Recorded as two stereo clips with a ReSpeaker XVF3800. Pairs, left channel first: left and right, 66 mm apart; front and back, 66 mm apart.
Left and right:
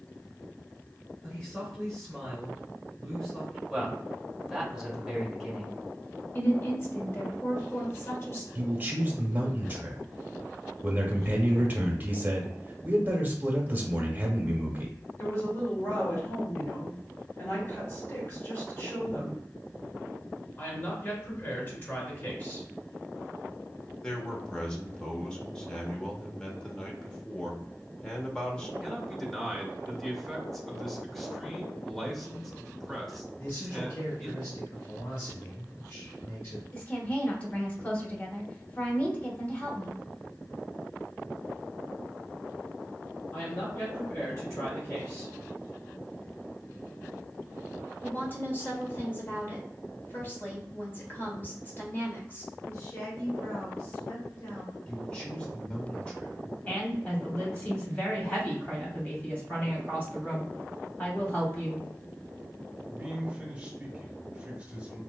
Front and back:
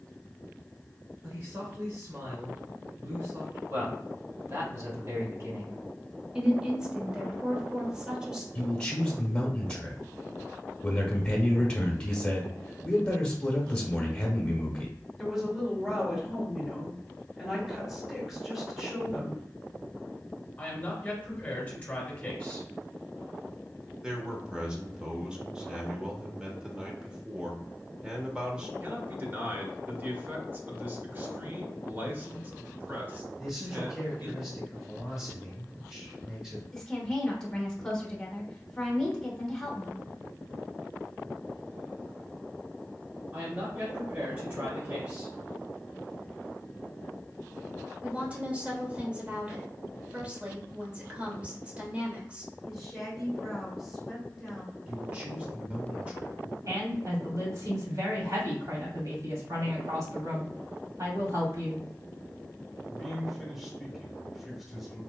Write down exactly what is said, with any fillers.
He softly smiled, blew softly. Well, that was at the very beginning. In an instant there poured forth such a He will choose the mountain trip. When their companion returned, he said, "We had better split up this morning, hadn't we, Mookie?" There was a little row at home, you know, and I cut sticks just to show them. I am not yet prepared to try the case. There were present those whom Samuel had met the night before, and about a story. It cannot be denied that the effects of this extreme license of the press. The essential characteristic of philosophy, which makes it. This campaign ought to bring us closer together, for I mean to get them to help me. I am not yet prepared to try the case. We want to know several things about it. Firstly, whence it comes, its dynamics. His shaggy brow swept down. He will choose the mountain trip. And, as the lid seems very heavy, cried Epimetheus, running across the room, I will help you. Being finished speaking, he fixed his look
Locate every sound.
1.2 s a man speaking: 170° left, 1.2 m
3.7 s a man speaking: 175° right, 1.4 m
6.3 s a woman speaking: 110° left, 1.1 m
8.6 s a man speaking: 65° right, 0.9 m
15.2 s a woman speaking: 95° left, 1.6 m
20.6 s a woman speaking: 50° left, 1.7 m
24.0 s a man speaking: 135° left, 0.8 m
28.8 s a man speaking: 170° left, 0.9 m
33.4 s a man speaking: 105° left, 1.1 m
36.7 s a woman speaking: 65° left, 1.0 m
43.3 s a woman speaking: 135° left, 1.4 m
48.0 s a woman speaking: 120° left, 1.1 m
52.6 s a woman speaking: 90° left, 1.5 m
54.9 s a man speaking: 140° left, 0.9 m
56.6 s a woman speaking: 155° left, 1.9 m
62.9 s a man speaking: 95° right, 1.1 m